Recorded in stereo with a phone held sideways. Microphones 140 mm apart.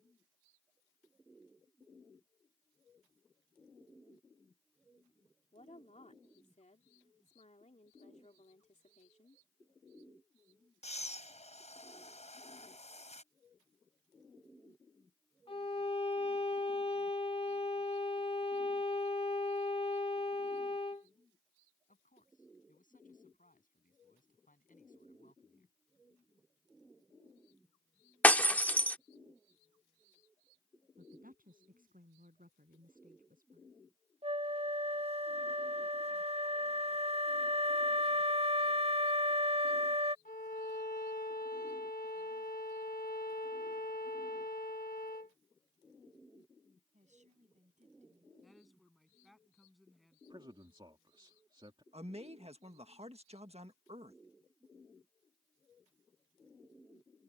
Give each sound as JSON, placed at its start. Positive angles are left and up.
{"t": 5.5, "sound": "a woman speaking", "side_deg": 55}
{"t": 10.8, "sound": "breathing", "side_deg": 50}
{"t": 15.5, "sound": "a violin", "side_deg": 40}
{"t": 21.9, "sound": "a man speaking", "side_deg": 70}
{"t": 28.2, "sound": "breaking glass", "side_deg": 10}
{"t": 31.0, "sound": "a woman speaking", "side_deg": -85}
{"t": 34.2, "sound": "a flute", "side_deg": -45}
{"t": 40.2, "sound": "a violin", "side_deg": 75}
{"t": 46.9, "sound": "a woman speaking", "side_deg": -55}
{"t": 48.4, "sound": "a woman speaking", "side_deg": 0}
{"t": 50.3, "sound": "a man speaking", "side_deg": -35}
{"t": 51.9, "sound": "a man speaking", "side_deg": -50}